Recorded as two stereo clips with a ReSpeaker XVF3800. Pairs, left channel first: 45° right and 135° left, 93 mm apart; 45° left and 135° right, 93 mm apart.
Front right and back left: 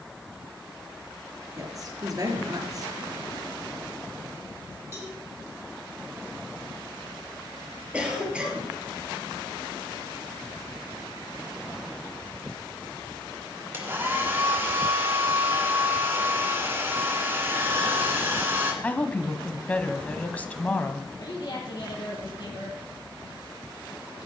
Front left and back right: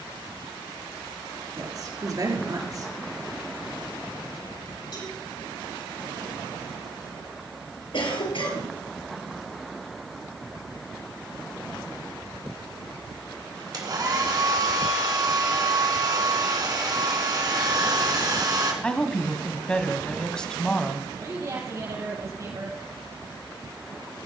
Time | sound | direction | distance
1.6 | a woman speaking | straight behind | 3 m
4.9 | a cowbell | 70° left | 4 m
7.9 | a cough | 60° left | 4 m
13.7 | a hair dryer | 165° right | 2.5 m
18.8 | a woman speaking | 15° right | 1.0 m
21.2 | a woman speaking | 80° right | 6 m